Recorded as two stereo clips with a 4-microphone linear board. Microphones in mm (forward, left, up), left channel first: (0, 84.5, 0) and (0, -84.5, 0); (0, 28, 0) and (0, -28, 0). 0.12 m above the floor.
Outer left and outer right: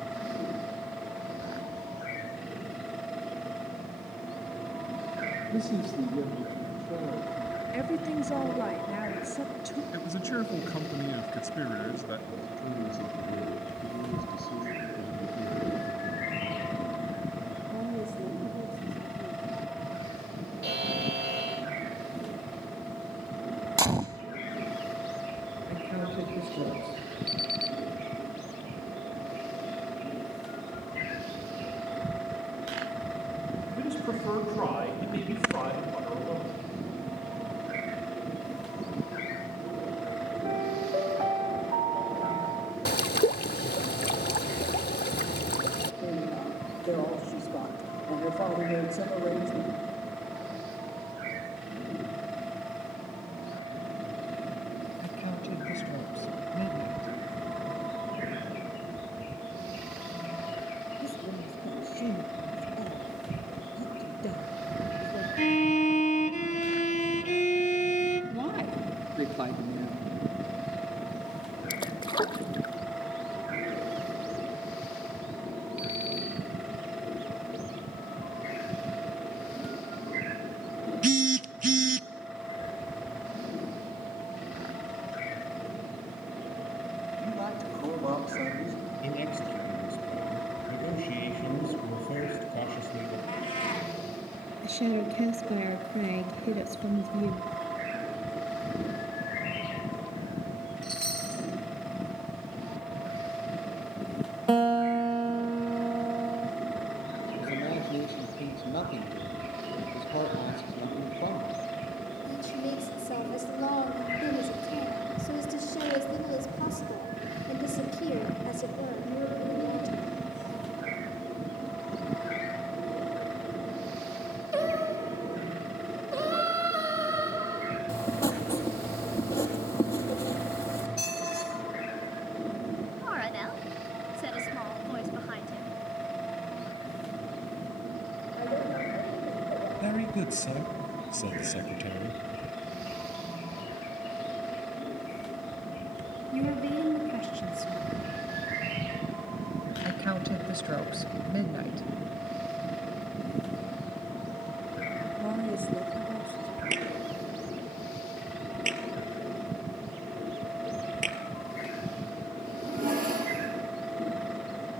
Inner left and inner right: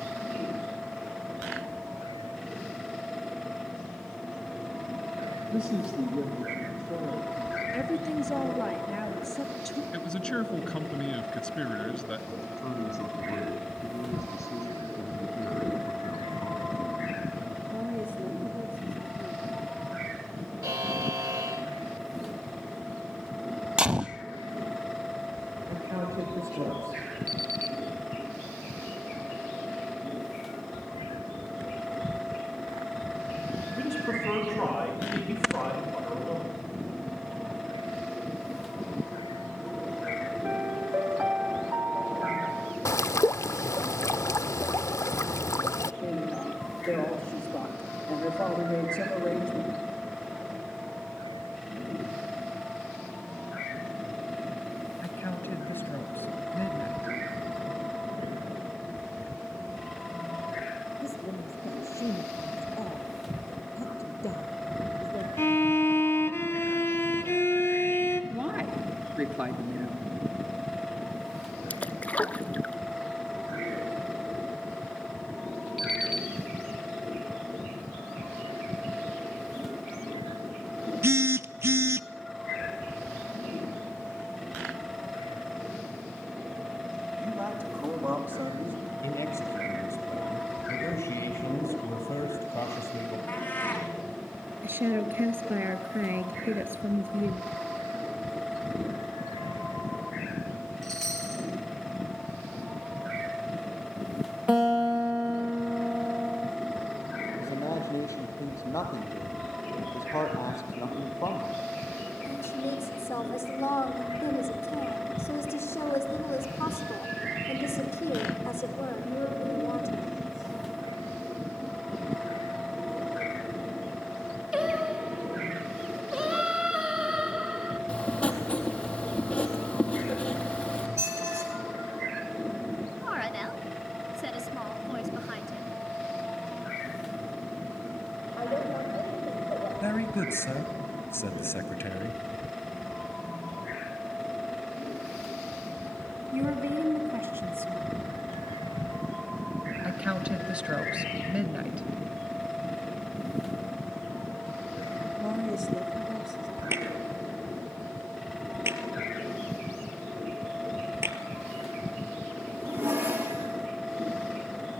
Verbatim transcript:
This is the control. Everything's all right now except two. It was a cheerful company of conspirators that. Prefer dry, maybe fried in butter alone. They're all she's got, and her father made some arrangement. I counted the strokes. This woman's got a shame. Why? Replied the man. You like to call up Sundays? In extraordinary negotiations were first cautiously opened. The shadow cast by our crag hid us from view. His imagination thinks nothing here. His heart asks nothing from us. And she makes itself as long and thin as it can, so as to show as little as possible, and disappear, as it were, near the water. Very good, sir, said the secretary. You are reading the question, sir. I counted the strokes. Midnight. Gloriously covered.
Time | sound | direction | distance
5.5 | a man speaking | 30° right (ahead or behind) | 3.5 m
7.7 | a woman speaking | centre (ahead or behind) | 2.0 m
9.9 | a man speaking | 15° left (ahead or behind) | 1.1 m
12.3 | a man speaking | 65° left (ahead or behind) | 6 m
17.7 | a woman speaking | 35° right (ahead or behind) | 1.4 m
20.6 | a buzzer | 85° right | 2.5 m
23.8 | a gunshot | 20° right (ahead or behind) | 0.6 m
25.7 | a woman speaking | 75° right (ahead or behind) | 8.5 m
27.3 | an alarm clock | 70° right (ahead or behind) | 1.2 m
33.7 | a man speaking | centre (ahead or behind) | 9.5 m
35.4 | snoring | 5° right (ahead or behind) | 1.5 m
40.4 | a piano | 40° right (ahead or behind) | 2.5 m
42.9 | a bird | 75° left (ahead or behind) | 0.8 m
46.0 | a woman speaking | 15° left (ahead or behind) | 6 m
55.0 | a woman speaking | 45° left (ahead or behind) | 1.5 m
61.0 | a woman speaking | 65° left (ahead or behind) | 3 m
65.4 | a violin | 50° left (ahead or behind) | 1.8 m
68.3 | a woman speaking | 30° right (ahead or behind) | 2 m
71.7 | a splash | 30° left (ahead or behind) | 0.7 m
75.8 | an alarm clock | 10° right (ahead or behind) | 5 m
81.0 | a phone buzzing | 55° right (ahead or behind) | 0.6 m
87.2 | a man speaking | 35° right (ahead or behind) | 5.5 m
89.0 | a man speaking | 55° left (ahead or behind) | 3.5 m
93.3 | a cat meowing | 30° left (ahead or behind) | 5 m
94.6 | a woman speaking | 45° right (ahead or behind) | 2 m
100.8 | a chime | 5° left (ahead or behind) | 4 m
104.5 | a guitar | 30° right (ahead or behind) | 6 m
107.4 | a man speaking | 70° left (ahead or behind) | 5.5 m
112.3 | a woman speaking | 45° left (ahead or behind) | 4 m
119.0 | a woman speaking | 75° left (ahead or behind) | 7.5 m
124.5 | singing | 20° right (ahead or behind) | 0.7 m
127.9 | writing | 15° left (ahead or behind) | 3.5 m
131.0 | a squeak | 65° right (ahead or behind) | 4.5 m
133.0 | a woman speaking | 5° right (ahead or behind) | 1.7 m
138.4 | a woman speaking | 55° left (ahead or behind) | 5.5 m
139.8 | a man speaking | 50° left (ahead or behind) | 1.6 m
146.3 | a woman speaking | 50° right (ahead or behind) | 2.5 m
149.8 | a woman speaking | 25° right (ahead or behind) | 1.6 m
155.2 | a woman speaking | 15° right (ahead or behind) | 1.8 m
156.6 | a crack | 55° right (ahead or behind) | 3 m
162.4 | a zipper | 55° right (ahead or behind) | 9.5 m